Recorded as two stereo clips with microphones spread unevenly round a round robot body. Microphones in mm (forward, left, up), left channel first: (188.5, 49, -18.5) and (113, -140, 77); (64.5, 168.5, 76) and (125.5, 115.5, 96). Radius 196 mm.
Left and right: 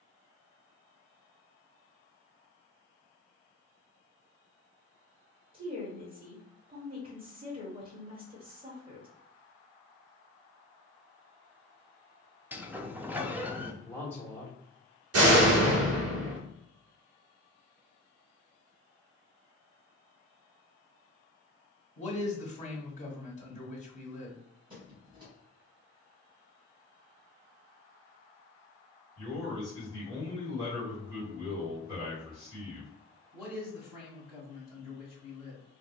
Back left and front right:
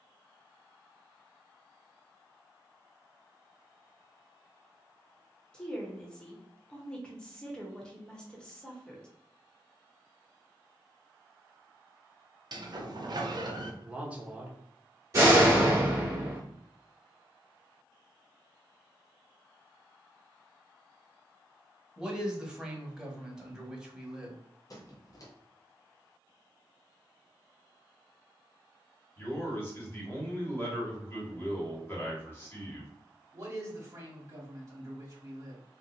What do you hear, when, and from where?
5.5 s a woman speaking: 155° left, 1.0 m
12.5 s a sliding door: 5° right, 0.7 m
13.8 s a man speaking: 40° left, 1.7 m
15.1 s a door slam: 100° right, 0.9 m
22.0 s a man speaking: 50° left, 1.6 m
24.7 s a squeak: 160° left, 0.7 m
29.2 s a man speaking: 100° left, 2.0 m
33.3 s a man speaking: 5° left, 1.5 m